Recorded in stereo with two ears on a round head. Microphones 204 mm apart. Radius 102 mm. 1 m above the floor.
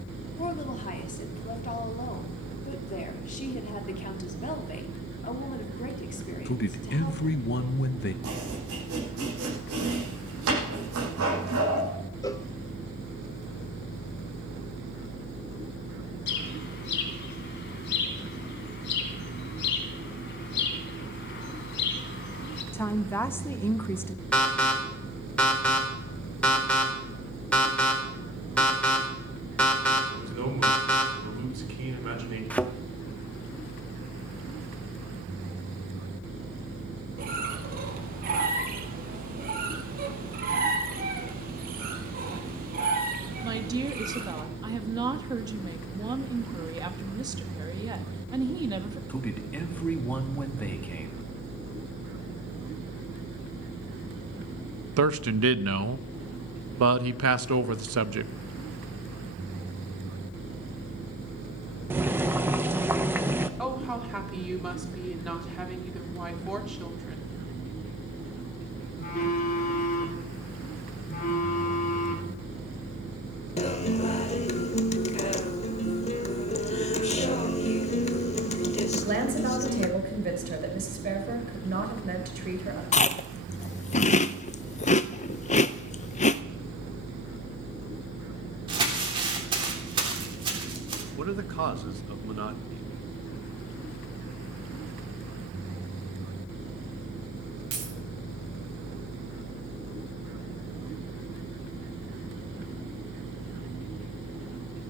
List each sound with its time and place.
0.4 s a woman speaking: 35° left (ahead or behind), 2 m
6.5 s a man speaking: 50° left (ahead or behind), 0.7 m
8.2 s chopping: 70° right (ahead or behind), 9.5 m
12.2 s a cowbell: 15° left (ahead or behind), 0.7 m
16.3 s a bird: 50° left (ahead or behind), 2 m
22.7 s a woman speaking: 10° left (ahead or behind), 0.7 m
24.3 s an alarm: 5° left (ahead or behind), 4.5 m
30.1 s a man speaking: 65° right (ahead or behind), 4.5 m
32.5 s a thud: 5° left (ahead or behind), 0.6 m
37.2 s a squeak: 40° right (ahead or behind), 2.5 m
43.4 s a woman speaking: 20° right (ahead or behind), 1.4 m
49.1 s a man speaking: 5° left (ahead or behind), 1.8 m
55.0 s a man speaking: 70° right (ahead or behind), 0.6 m
61.9 s boiling: 10° right (ahead or behind), 0.8 m
63.6 s a woman speaking: centre (ahead or behind), 2.5 m
69.0 s a phone buzzing: 40° left (ahead or behind), 3.5 m
73.6 s a guitar: 30° left (ahead or behind), 1.0 m
78.9 s a woman speaking: 40° right (ahead or behind), 4 m
82.9 s chewing: 30° left (ahead or behind), 0.6 m
88.7 s crumpling: 20° right (ahead or behind), 3.5 m
91.2 s a man speaking: 65° right (ahead or behind), 1.2 m
97.7 s a dropped coin: 85° right, 8.5 m